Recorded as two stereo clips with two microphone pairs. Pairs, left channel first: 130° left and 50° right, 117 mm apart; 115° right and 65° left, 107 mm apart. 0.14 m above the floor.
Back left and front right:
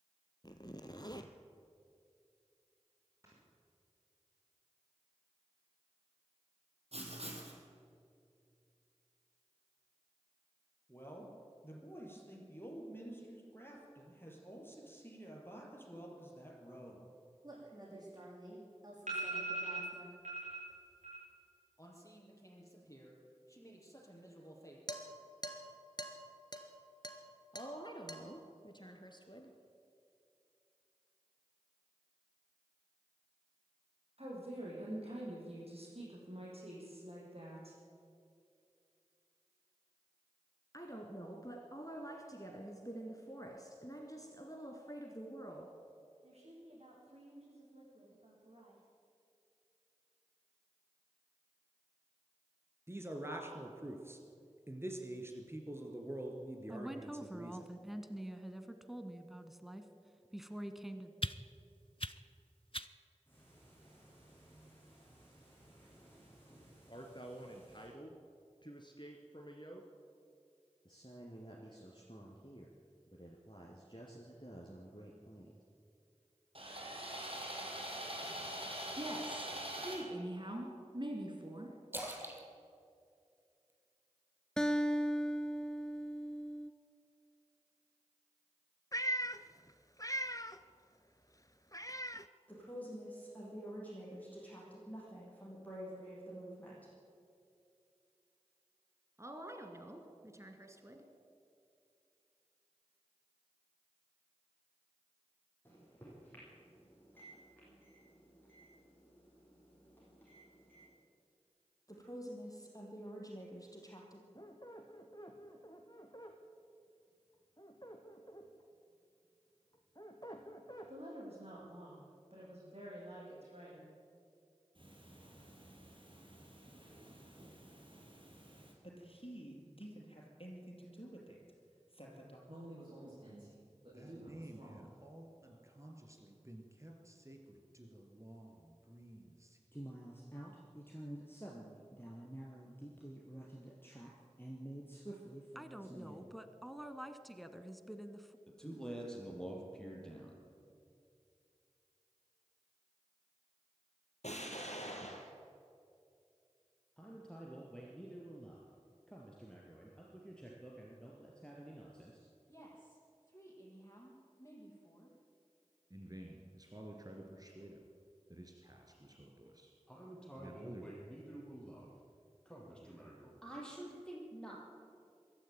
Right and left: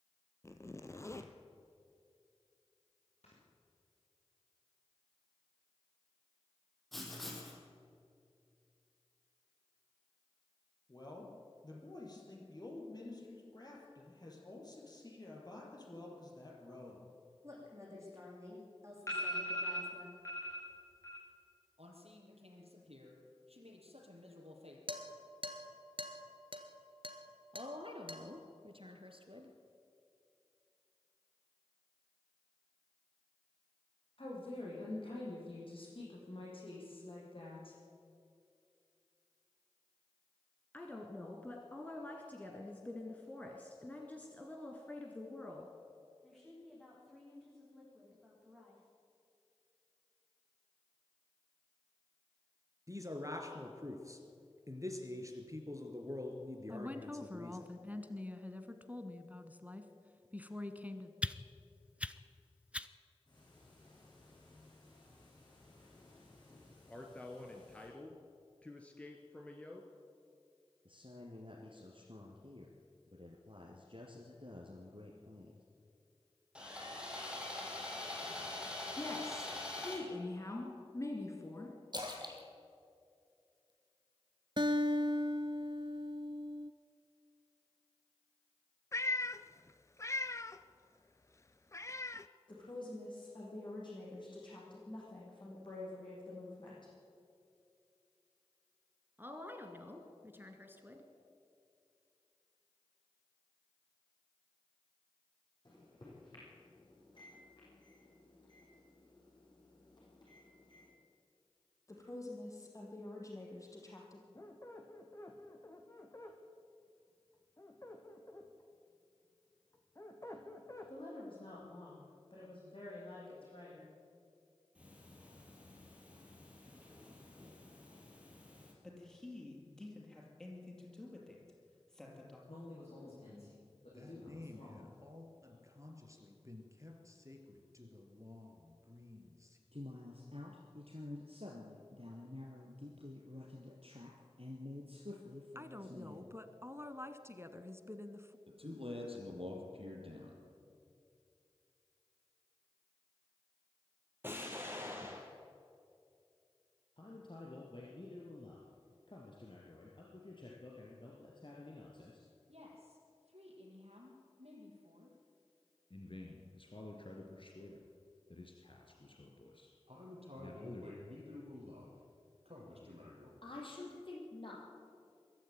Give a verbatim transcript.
Well, the boys think the old ministers of Grafton has all succeeded about as well as that road. Elsie said with a gasp. On seeing the can disappear, she made such a miserable face. Oh, I don't know, returned Hurstwood. How very unkind of you to speak of my tastes like that. I don't know, but all our life together has been in the forest, and I'm just a little afraid of the world. There should be about three inches of liquid above the rice. These are rational proofs. In this age, the peoples of the world need the I arguments of reason. I went over all that Antonia had ever told me about his life before he came to... Art thou unentitled to escape from a yoke? The sign may not be so strong here, but it applies just as it does on the Great Plains. Yes, three anyhow, maybe four. The prosiness of the originators detracted nothing from the bravery of the movement. Oh, I don't know, returned Hurstwood. The prosiness of the originators detracted. The letter was not long, but it was very like its writer. But he didn't have anything to do with it, said the doctor. Only was almost empty, but that name had all unconsciously been kept sacred to the long green sea. Two miles out, he turned suddenly down a narrow, deeply rutted track and made swiftly for I don't know, but all our life together has been in the... F- the two lads in the loft peered down. Time and tide won't wait, neither will I. Come, Mister McElroy, up with your checkbook and don't let's have any nonsense. Yes, three anyhow, maybe four. In vain, his father tried to persuade him that his task was hopeless. Time and tide won't wait, neither will love. Come, Mister McElroy. I should think not.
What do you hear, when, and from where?
0.4 s a zipper: straight behind, 1.3 m
3.2 s snoring: 115° right, 7.5 m
6.9 s writing: 25° right, 3.5 m
10.9 s a man speaking: 160° right, 4 m
17.4 s a woman speaking: 5° left, 7.5 m
19.1 s an alarm: 55° right, 8 m
21.8 s a man speaking: 65° left, 4.5 m
24.9 s dishes clattering: 85° left, 1.8 m
27.5 s a woman speaking: 85° left, 2.5 m
34.2 s a woman speaking: 85° right, 7 m
40.7 s a woman speaking: 175° left, 1.8 m
46.2 s a woman speaking: 25° right, 9 m
52.9 s a man speaking: 15° left, 2.5 m
56.7 s a woman speaking: 35° left, 1.2 m
61.2 s a whoosh: 135° left, 0.6 m
63.3 s ticking: 160° right, 8.5 m
66.9 s a man speaking: 170° left, 1.9 m
70.8 s a man speaking: 85° left, 2.5 m
76.5 s sawing: 15° right, 3.5 m
79.0 s a woman speaking: 65° right, 2 m
81.9 s a splash: 20° left, 3 m
84.6 s a guitar: 45° left, 0.8 m
88.9 s a cat meowing: 175° right, 0.6 m
92.5 s a woman speaking: 155° right, 7 m
99.2 s a woman speaking: 5° left, 2 m
105.7 s a microwave: 160° right, 7 m
111.9 s a woman speaking: 175° right, 4 m
114.3 s a squeak: 175° right, 2.5 m
120.9 s a woman speaking: 80° right, 9.5 m
124.8 s ticking: 10° right, 3.5 m
128.8 s a man speaking: 160° left, 5 m
132.5 s a man speaking: 100° right, 9 m
133.9 s a man speaking: 10° left, 3 m
139.7 s a man speaking: 60° left, 2.5 m
145.6 s a woman speaking: 40° left, 1.1 m
148.5 s a man speaking: 45° left, 4.5 m
154.2 s an explosion: 135° left, 2.5 m
157.0 s a man speaking: 150° right, 2.5 m
162.5 s a woman speaking: 60° left, 5 m
165.9 s a man speaking: 100° right, 2 m
169.9 s a man speaking: 45° left, 5.5 m
173.4 s a woman speaking: 150° right, 5.5 m